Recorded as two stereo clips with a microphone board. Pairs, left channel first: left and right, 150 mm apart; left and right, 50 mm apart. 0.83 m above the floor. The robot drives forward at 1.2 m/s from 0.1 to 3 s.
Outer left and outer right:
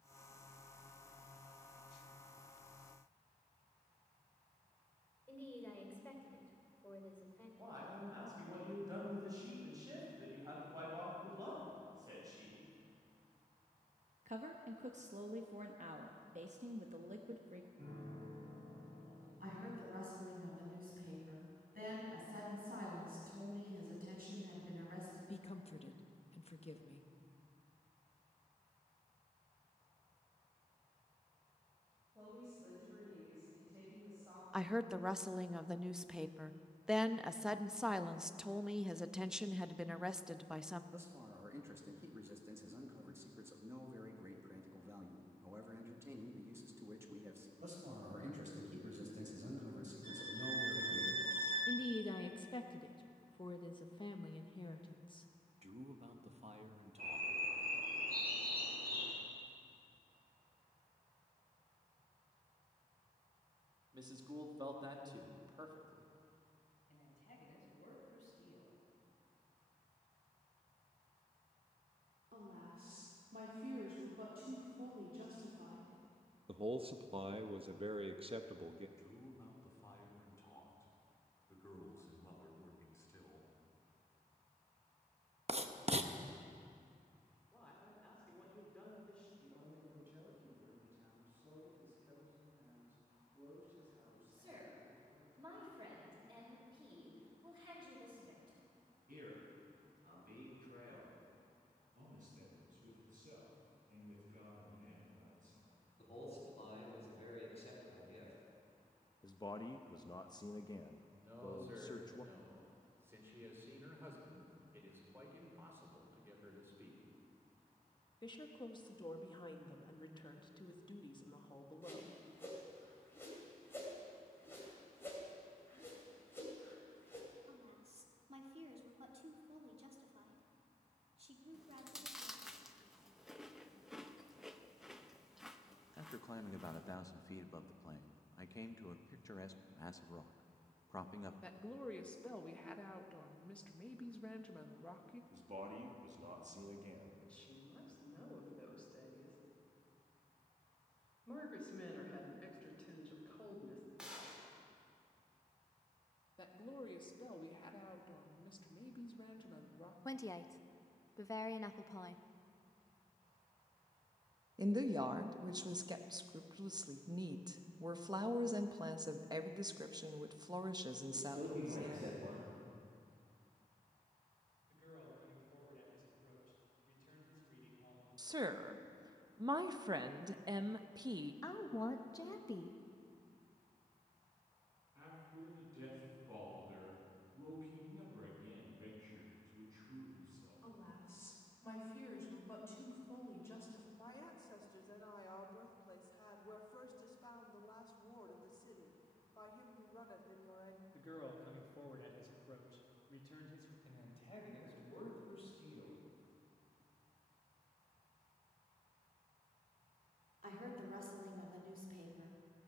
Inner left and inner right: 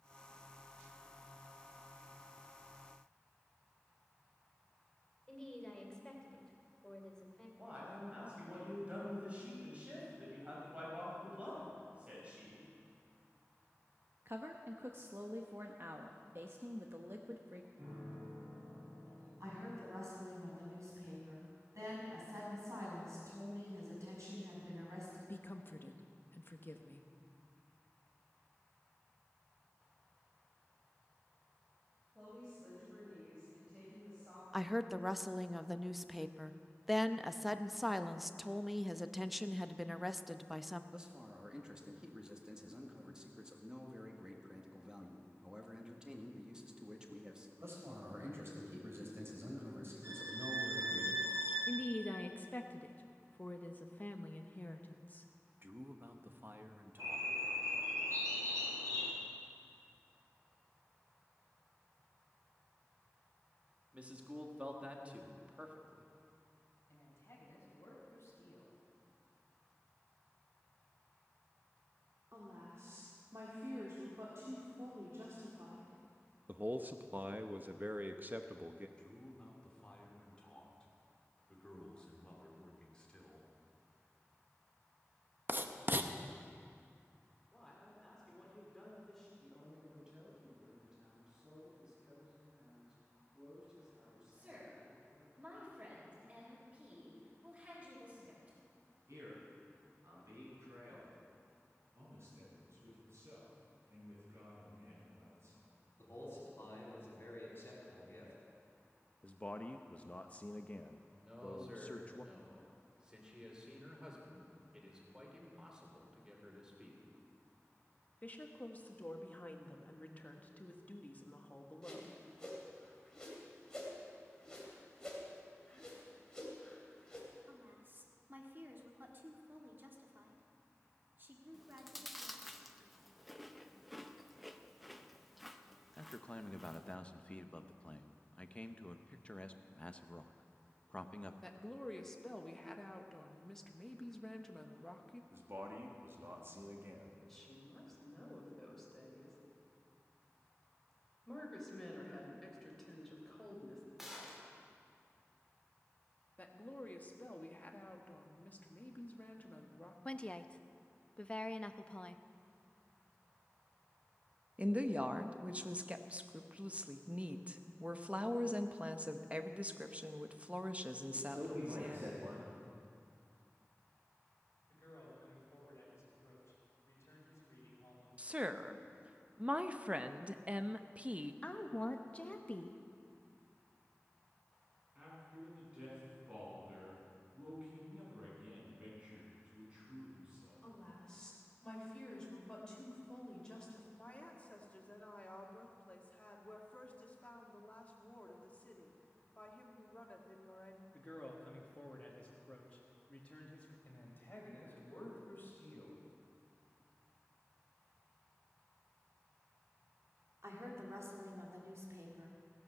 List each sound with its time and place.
5.3 s a woman speaking: 15° left (ahead or behind), 2.5 m
7.6 s a man speaking: 25° right (ahead or behind), 4.5 m
14.2 s a woman speaking: 50° right (ahead or behind), 0.8 m
17.8 s a piano: 75° right (ahead or behind), 5.5 m
19.4 s a woman speaking: 80° right, 6.5 m
25.3 s a woman speaking: 45° left (ahead or behind), 1.0 m
32.1 s a woman speaking: 15° right (ahead or behind), 4.5 m
34.5 s a woman speaking: 5° right (ahead or behind), 0.5 m
40.9 s a man speaking: 15° right (ahead or behind), 1.5 m
47.6 s a man speaking: 55° right (ahead or behind), 3.5 m
50.0 s a violin: 50° right (ahead or behind), 7.5 m
51.7 s a woman speaking: 35° left (ahead or behind), 0.8 m
55.6 s a man speaking: 45° right (ahead or behind), 1.0 m
57.0 s a bird: 80° right, 5.5 m
63.9 s a man speaking: 30° right (ahead or behind), 1.6 m
66.9 s a man speaking: 55° left (ahead or behind), 4 m
72.3 s a woman speaking: 75° right (ahead or behind), 2.0 m
76.5 s a man speaking: 40° right (ahead or behind), 0.5 m
79.0 s a man speaking: 20° left (ahead or behind), 3 m
85.5 s writing: 45° right (ahead or behind), 0.7 m
87.5 s a man speaking: 10° left (ahead or behind), 2 m
89.4 s a woman speaking: 15° right (ahead or behind), 6 m
94.3 s a woman speaking: 30° right (ahead or behind), 4 m
99.1 s a man speaking: 75° right (ahead or behind), 7.5 m
101.9 s a man speaking: 60° right (ahead or behind), 6.5 m
106.0 s a man speaking: 45° left (ahead or behind), 5 m
109.2 s a man speaking: 30° left (ahead or behind), 0.6 m
111.2 s a man speaking: 15° right (ahead or behind), 2.5 m
118.2 s a woman speaking: 30° left (ahead or behind), 1.3 m
121.8 s a whoosh: 15° left (ahead or behind), 3 m
127.5 s a woman speaking: 45° right (ahead or behind), 1.6 m
131.5 s chewing: 5° right (ahead or behind), 0.7 m
136.0 s a man speaking: 25° left (ahead or behind), 0.7 m
141.4 s a woman speaking: 10° left (ahead or behind), 1.1 m
145.3 s a man speaking: 50° right (ahead or behind), 1.7 m
147.2 s a woman speaking: 5° left (ahead or behind), 3 m
154.0 s a gunshot: 5° right (ahead or behind), 2.5 m
156.4 s a woman speaking: 30° left (ahead or behind), 1.3 m
160.1 s a woman speaking: 20° left (ahead or behind), 0.6 m
164.6 s a woman speaking: 25° right (ahead or behind), 0.7 m
171.1 s a man speaking: 55° right (ahead or behind), 1.9 m
174.7 s a man speaking: 60° left (ahead or behind), 5 m
178.2 s a woman speaking: 25° right (ahead or behind), 0.6 m
181.4 s a woman speaking: 25° left (ahead or behind), 0.8 m
184.9 s a man speaking: 25° right (ahead or behind), 7 m
190.6 s a woman speaking: 15° left (ahead or behind), 4 m
194.0 s a woman speaking: 30° left (ahead or behind), 1.8 m
200.9 s a man speaking: 25° left (ahead or behind), 1.4 m
203.8 s a man speaking: 40° left (ahead or behind), 3.5 m
210.4 s a woman speaking: 65° right (ahead or behind), 2.5 m